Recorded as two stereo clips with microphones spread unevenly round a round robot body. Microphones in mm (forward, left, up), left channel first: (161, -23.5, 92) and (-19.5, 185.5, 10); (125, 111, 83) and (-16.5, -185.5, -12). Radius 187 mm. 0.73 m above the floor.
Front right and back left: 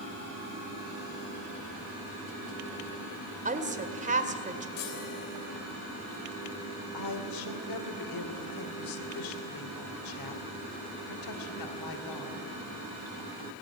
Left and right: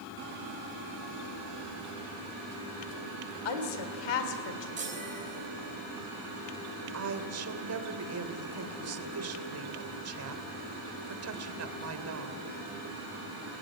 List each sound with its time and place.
3.5 s a woman speaking: 70° left, 2.5 m
4.8 s a chime: 50° right, 4 m
6.9 s a woman speaking: 75° right, 2.5 m